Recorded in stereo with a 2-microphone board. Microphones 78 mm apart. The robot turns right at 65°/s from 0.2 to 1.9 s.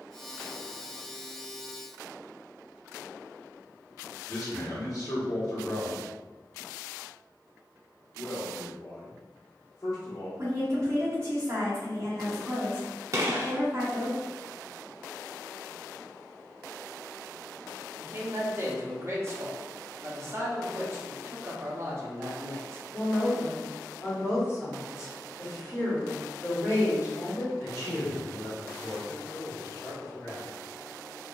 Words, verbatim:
This man is Sir Walter Raleigh. Well, first of all... When he had completed the two sides and the end was closed, there were five little... Came that day to a great storm, by the side of which we took up our lodging that night. Moreover, on both sides, the fury, the rage, and the cheer.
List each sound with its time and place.
4.3 s a man speaking: 50° left (ahead or behind), 1.9 m
8.1 s a man speaking: 50° left (ahead or behind), 1.3 m
10.4 s a woman speaking: 35° right (ahead or behind), 1.3 m
13.1 s a gunshot: 50° right (ahead or behind), 0.7 m
18.0 s a man speaking: 35° right (ahead or behind), 0.8 m
22.9 s a woman speaking: 35° left (ahead or behind), 1.3 m
27.6 s a man speaking: 50° left (ahead or behind), 1.8 m
29.1 s a man speaking: 60° left (ahead or behind), 1.8 m